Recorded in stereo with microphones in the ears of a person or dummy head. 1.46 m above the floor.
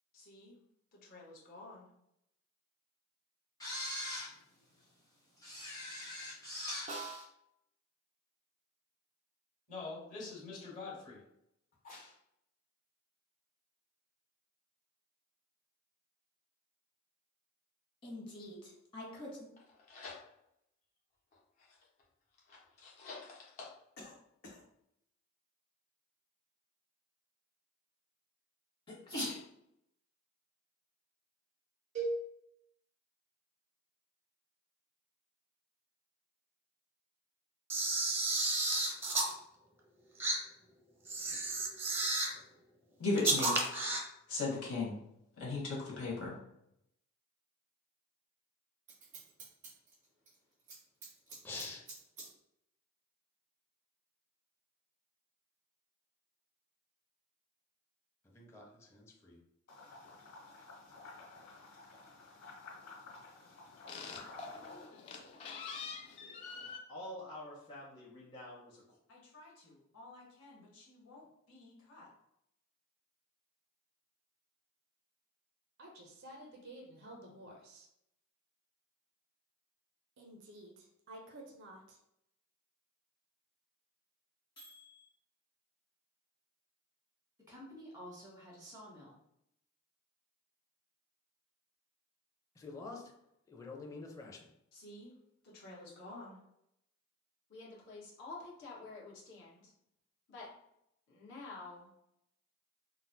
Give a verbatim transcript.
See, the trail is gone. No, this is Mister Godfrey. Indeed, I could... "Give it to me," said the king, and he took the paper. Having gotten his hands free, all our family renown was acquired. I try to, all I can, but she won't be cut. I've just sat at the gate and held the horse. Indeed, I could not. The company also had a sawmill. If we lost, it would only mean a thrashing. See, the trail is gone. We had the place all picked out where it would stand. But now...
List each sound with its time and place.
0.1 s a woman speaking: 60° left (ahead or behind), 1.4 m
3.6 s a camera shutter: 10° left (ahead or behind), 0.8 m
6.9 s a snare drum: 45° right (ahead or behind), 0.6 m
9.7 s a man speaking: 55° left (ahead or behind), 1.9 m
11.7 s a crack: 35° left (ahead or behind), 0.9 m
18.0 s a woman speaking: 35° left (ahead or behind), 1.4 m
19.6 s tearing paper: 50° left (ahead or behind), 1.0 m
24.0 s a cough: 45° left (ahead or behind), 0.9 m
28.9 s a sneeze: 20° left (ahead or behind), 0.9 m
31.9 s a cowbell: 45° right (ahead or behind), 0.6 m
37.7 s a camera shutter: 5° right (ahead or behind), 0.5 m
43.0 s a woman speaking: 85° left, 1.5 m
48.9 s scissors: 20° right (ahead or behind), 1.2 m
51.5 s breathing: 20° left (ahead or behind), 0.6 m
58.2 s a man speaking: 25° left (ahead or behind), 0.9 m
59.7 s boiling: 65° left (ahead or behind), 1.9 m
63.9 s a squeak: 40° left (ahead or behind), 0.6 m
66.9 s a man speaking: 30° left (ahead or behind), 1.2 m
69.1 s a woman speaking: 75° left (ahead or behind), 1.3 m
75.8 s a woman speaking: 65° right (ahead or behind), 0.5 m
80.2 s a woman speaking: 70° right (ahead or behind), 0.6 m
84.6 s a microwave: 15° left (ahead or behind), 0.9 m
87.4 s a woman speaking: 25° right (ahead or behind), 0.9 m
92.5 s a man speaking: 25° left (ahead or behind), 0.7 m
94.7 s a woman speaking: 65° left (ahead or behind), 1.2 m
97.5 s a woman speaking: 80° left, 1.4 m